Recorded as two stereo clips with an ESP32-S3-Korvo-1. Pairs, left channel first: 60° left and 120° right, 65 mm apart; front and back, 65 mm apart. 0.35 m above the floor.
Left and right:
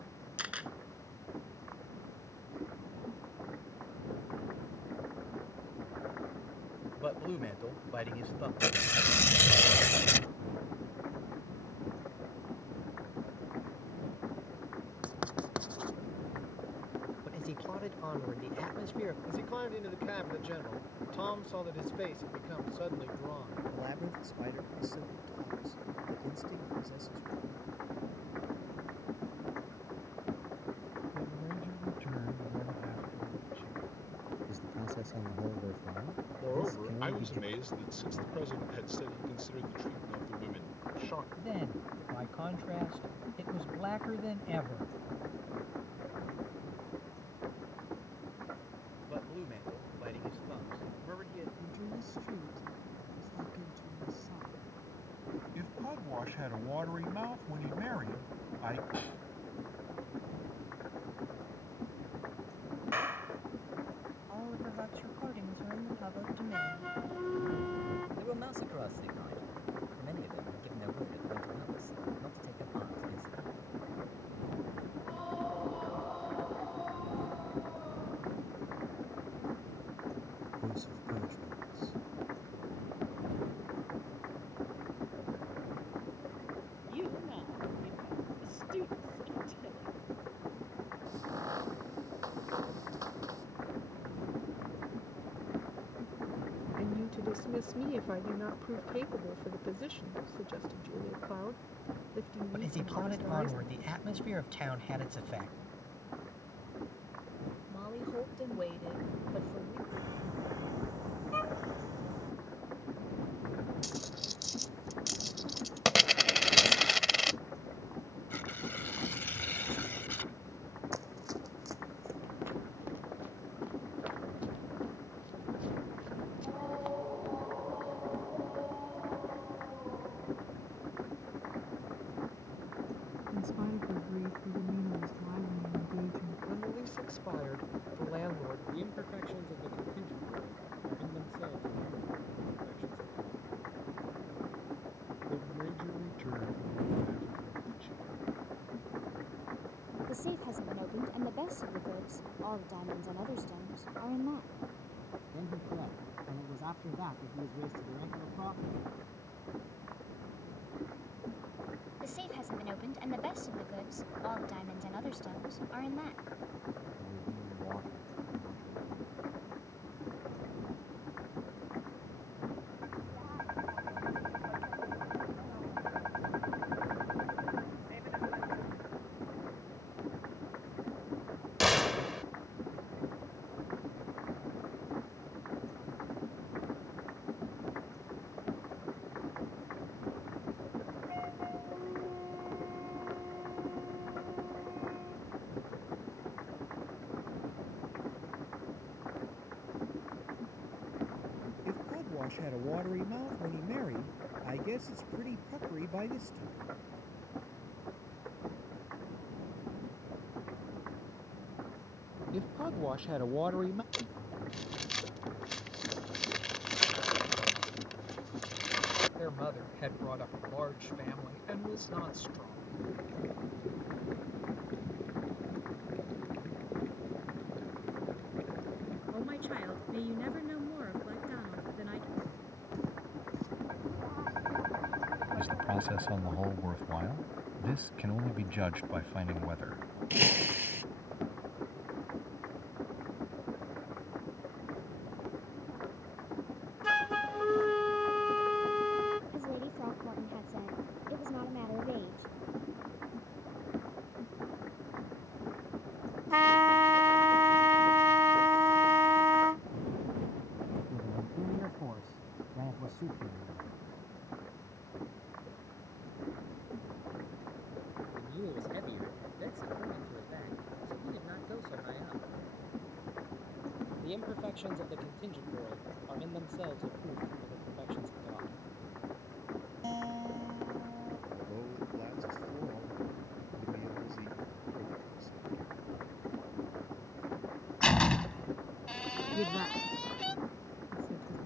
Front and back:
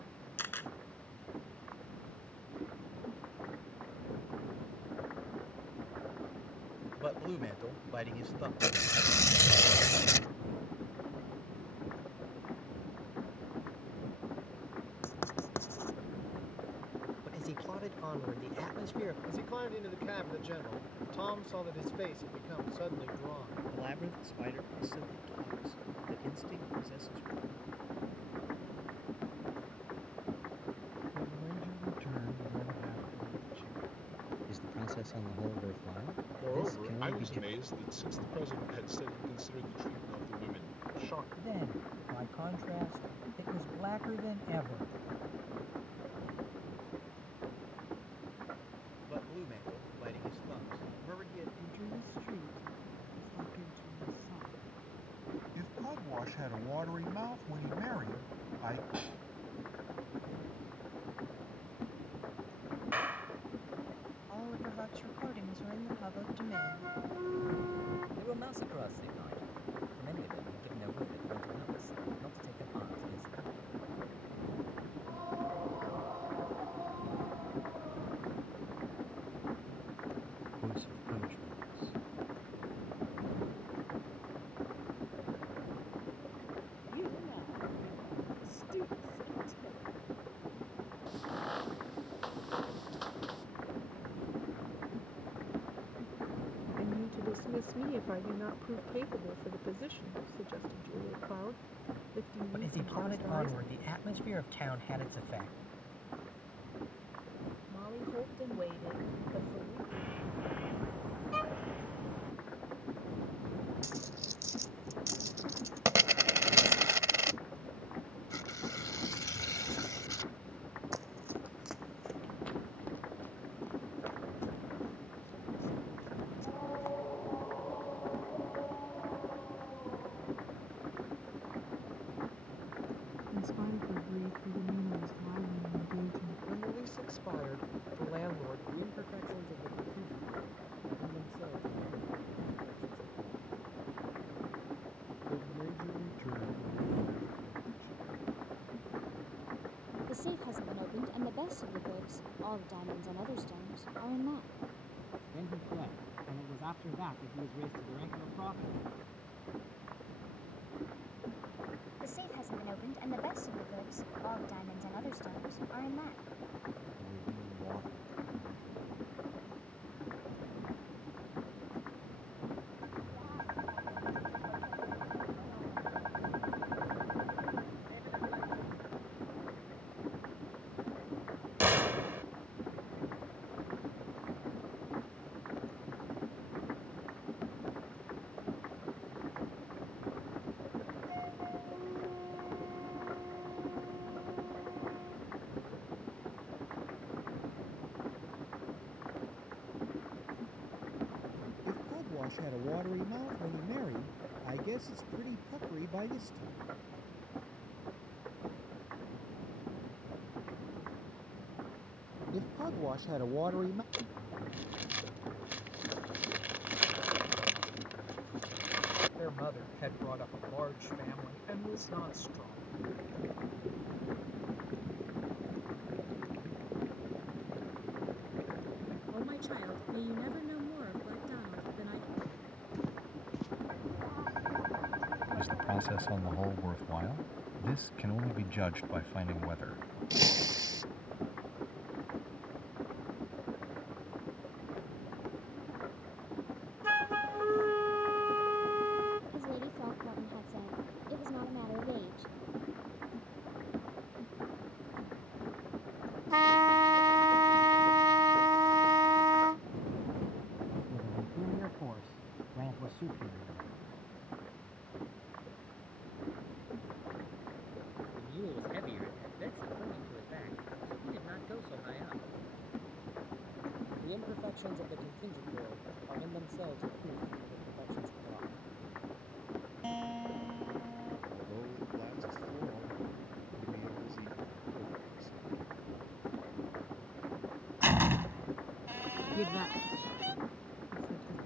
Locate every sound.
0.4 s a camera shutter: 55° right
7.0 s a man speaking: 105° left
8.6 s tearing paper: 15° left
15.0 s writing: 50° right
17.2 s a man speaking: 100° left
19.2 s a man speaking: 35° left
23.7 s a man speaking: 105° right
31.1 s a man speaking: 110° left
34.5 s a man speaking: 85° right
36.4 s a man speaking: 115° left
41.4 s a man speaking: 170° left
49.0 s a man speaking: 130° right
51.6 s a woman speaking: 125° right
55.5 s a man speaking: 165° right
58.9 s a snare drum: 115° left
62.9 s a clap: 135° right
64.3 s a woman speaking: 75° right
66.5 s a flute: 155° left
68.2 s a man speaking: 150° right
75.0 s a scream: 145° left
80.6 s a man speaking: 115° right
86.9 s a woman speaking: 45° right
91.1 s a crack: 90° right
96.8 s a woman speaking: 175° right
102.5 s a man speaking: 55° right
107.7 s a woman speaking: 135° left
109.9 s a bird: 110° right
111.3 s a violin: 90° left
113.8 s a dropped coin: 150° left
118.3 s tearing paper: 10° left
120.9 s running footsteps: 155° right; by 127.0 s 50° right
126.4 s a scream: 55° right
133.3 s a woman speaking: 155° right
136.5 s a woman speaking: 30° left
138.7 s a man speaking: 145° left
145.3 s a man speaking: 45° right
150.1 s a woman speaking: 160° right
155.3 s a man speaking: 110° right
162.0 s a woman speaking: 30° right
167.0 s a man speaking: 140° left
172.8 s tapping: 165° right
181.6 s a gunshot: 155° left
191.1 s a flute: 160° right
201.7 s a man speaking: 165° right
212.3 s a man speaking: 165° left
213.9 s crumpling: 135° left
219.2 s a woman speaking: straight ahead
222.7 s boiling: 125° left
229.1 s a woman speaking: straight behind
232.2 s footsteps: 85° right; by 233.5 s 90° right
233.7 s tapping: 150° right
235.4 s a man speaking: 60° right
240.1 s breaking glass: 175° right
246.8 s a flute: 165° left
249.3 s a woman speaking: 170° right
256.3 s a trumpet: 165° right
260.9 s a man speaking: 110° right
268.2 s a man speaking: 115° right
274.0 s a man speaking: 155° left
279.8 s a guitar: 105° right
281.3 s a man speaking: 150° right
287.8 s a door slam: 130° left
289.4 s a woman speaking: 70° right